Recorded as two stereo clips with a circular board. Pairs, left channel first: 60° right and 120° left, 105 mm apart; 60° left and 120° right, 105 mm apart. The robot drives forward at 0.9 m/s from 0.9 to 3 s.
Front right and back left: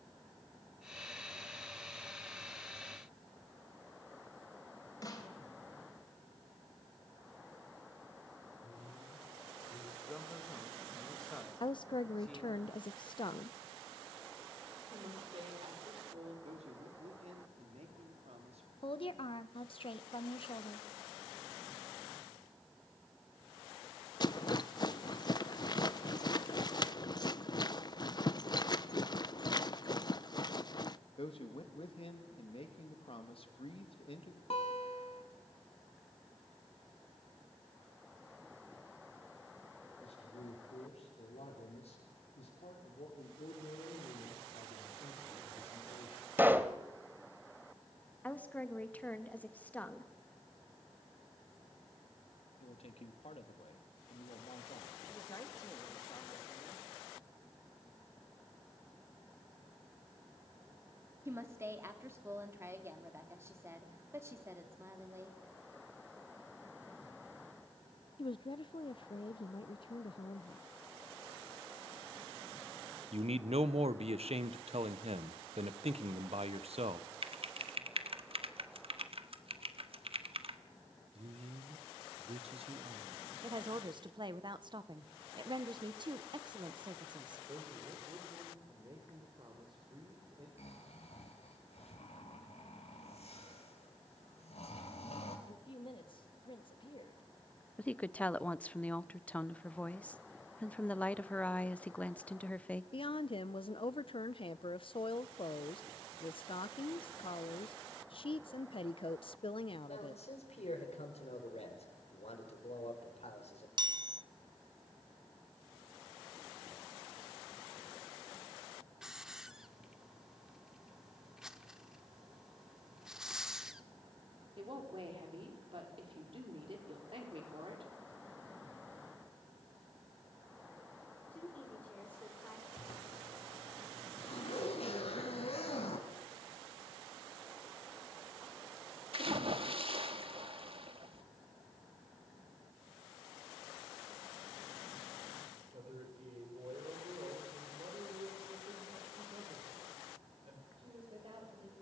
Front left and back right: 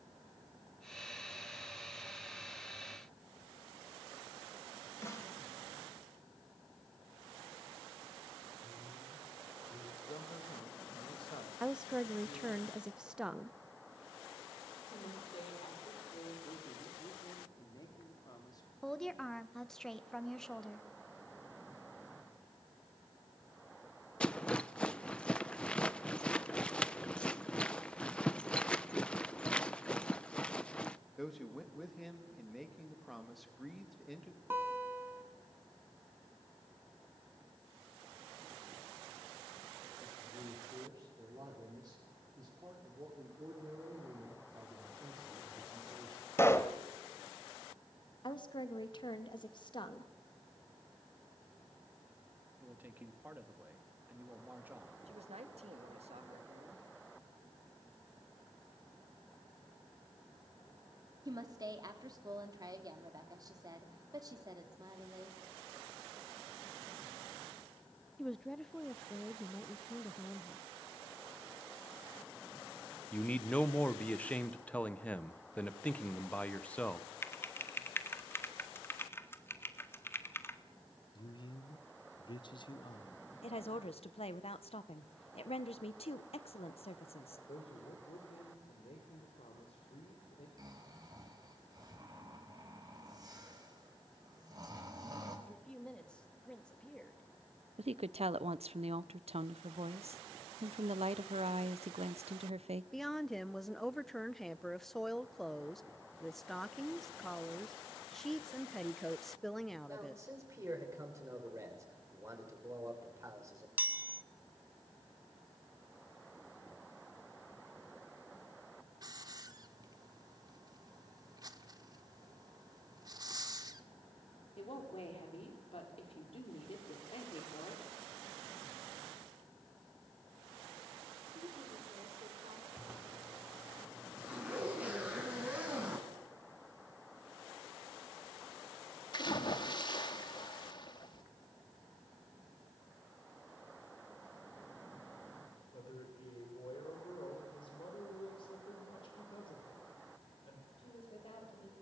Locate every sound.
5.0 s a snare drum: 5° right, 4 m
8.6 s a man speaking: 85° right, 7 m
10.1 s a man speaking: 25° left, 2 m
11.6 s a woman speaking: 40° right, 0.6 m
14.9 s a woman speaking: 90° left, 5.5 m
16.4 s a man speaking: 110° left, 3.5 m
18.8 s a woman speaking: 25° right, 1.4 m
24.2 s a rattle: 20° right, 0.6 m
31.2 s a man speaking: 30° right, 3 m
34.5 s a guitar: 55° right, 3 m
40.0 s a man speaking: 65° right, 5 m
46.4 s a pop: 75° left, 1.3 m
48.2 s a woman speaking: 15° left, 2 m
52.6 s a man speaking: 50° right, 2 m
55.1 s a man speaking: 110° right, 2.5 m
61.2 s a woman speaking: 175° right, 3 m
68.2 s a woman speaking: 25° right, 0.6 m
73.1 s a man speaking: 135° left, 1.0 m
77.2 s typing on a keyboard: 125° left, 1.5 m
81.2 s a man speaking: 100° left, 1.1 m
83.4 s a woman speaking: 80° left, 1.4 m
87.5 s a man speaking: 75° left, 4.5 m
90.6 s snoring: 70° right, 5 m
95.5 s a woman speaking: 20° right, 2.5 m
97.8 s a woman speaking: 135° right, 0.7 m
102.9 s a woman speaking: 30° right, 0.7 m
109.9 s a man speaking: 60° right, 6.5 m
113.8 s a chime: 165° left, 0.7 m
119.0 s a hiss: 155° right, 1.4 m
124.6 s a woman speaking: 85° left, 5.5 m
131.3 s a woman speaking: 135° right, 4.5 m
132.8 s a zipper: 45° right, 4.5 m
139.1 s a splash: 100° left, 1.6 m
145.7 s a man speaking: 95° left, 6.5 m
150.8 s a woman speaking: 85° left, 7.5 m